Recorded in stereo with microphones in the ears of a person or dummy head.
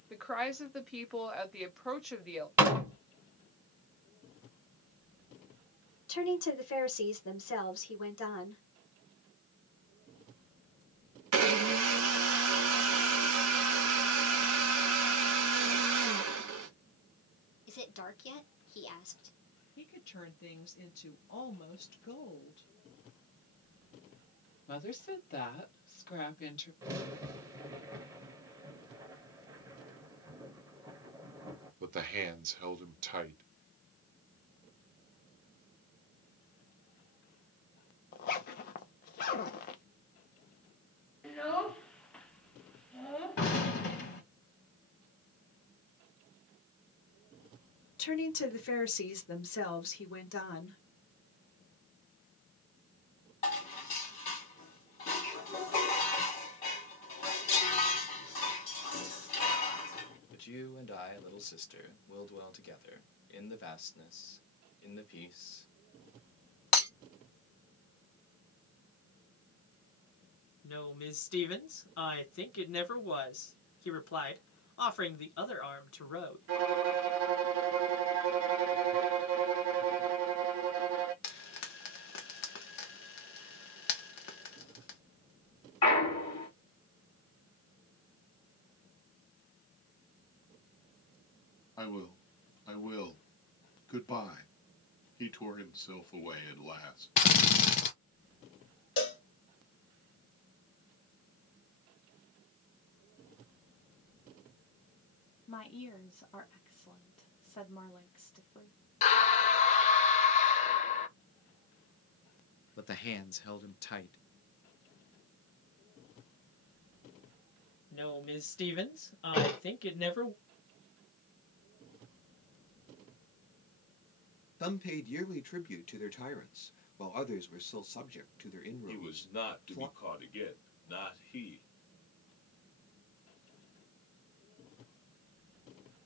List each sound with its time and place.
0.1 s a woman speaking: 5° left (ahead or behind), 0.7 m
2.6 s a door slam: 15° right (ahead or behind), 1.0 m
6.1 s a woman speaking: 75° left (ahead or behind), 1.2 m
11.3 s a blender: 70° right (ahead or behind), 0.8 m
17.7 s a woman speaking: 65° left (ahead or behind), 1.1 m
19.8 s a woman speaking: 60° left (ahead or behind), 0.9 m
24.7 s a woman speaking: 45° left (ahead or behind), 1.5 m
26.8 s a crack: 25° right (ahead or behind), 0.9 m
31.8 s a man speaking: 50° right (ahead or behind), 0.9 m
38.1 s a zipper: 45° left (ahead or behind), 0.5 m
41.2 s a child speaking: 10° left (ahead or behind), 0.5 m
43.4 s an explosion: 55° left (ahead or behind), 1.5 m
48.0 s a woman speaking: 65° left (ahead or behind), 1.3 m
53.4 s dishes clattering: 35° left (ahead or behind), 1.6 m
60.3 s a man speaking: 60° left (ahead or behind), 1.2 m
66.7 s breaking glass: 50° left (ahead or behind), 1.3 m
70.6 s a woman speaking: 80° left, 1.3 m
76.5 s a violin: 70° right (ahead or behind), 0.6 m
81.2 s frying: 55° left (ahead or behind), 0.8 m
85.8 s a clunk: 20° left (ahead or behind), 1.5 m
91.8 s a man speaking: 15° left (ahead or behind), 1.4 m
97.2 s a drill: 40° left (ahead or behind), 0.6 m
99.0 s a cowbell: 50° left (ahead or behind), 1.3 m
105.5 s a woman speaking: 25° left (ahead or behind), 1.0 m
109.0 s a scream: 35° left (ahead or behind), 0.5 m
112.8 s a man speaking: 50° left (ahead or behind), 0.5 m
117.9 s a woman speaking: 60° left (ahead or behind), 0.8 m
119.3 s a thud: 30° left (ahead or behind), 1.8 m
124.6 s a man speaking: 40° left (ahead or behind), 0.7 m
128.9 s a man speaking: 45° left (ahead or behind), 1.3 m